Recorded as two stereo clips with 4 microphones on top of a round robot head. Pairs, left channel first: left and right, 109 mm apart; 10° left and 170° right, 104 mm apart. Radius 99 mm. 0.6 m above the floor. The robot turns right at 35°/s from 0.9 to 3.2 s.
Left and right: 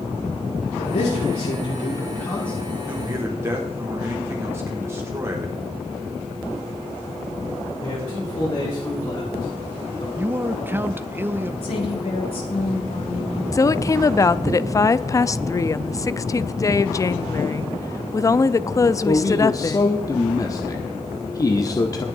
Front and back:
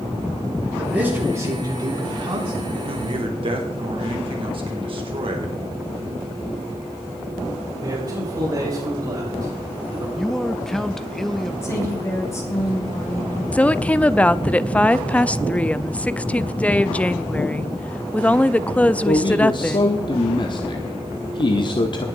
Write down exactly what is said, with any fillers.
Mystery seems to be constant. Neither death nor anything else can destroy it. We have two full days food left. You are Count Ilya. Saint Hubert's own. So it came about that at five past three on the sixteenth day of January, with only the clothes we stood up in. So domestic. He so tough.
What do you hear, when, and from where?
0.8 s a man speaking: 115° left, 7 m; by 2.7 s 175° left, 7 m
2.9 s a man speaking: 165° right, 2.5 m; by 5.5 s 155° right, 2.5 m
7.8 s a man speaking: 145° left, 4 m
10.2 s a man speaking: 70° right, 0.5 m
11.6 s a woman speaking: 70° left, 7.5 m
13.5 s a woman speaking: 75° left, 0.6 m
19.1 s a man speaking: 40° left, 1.1 m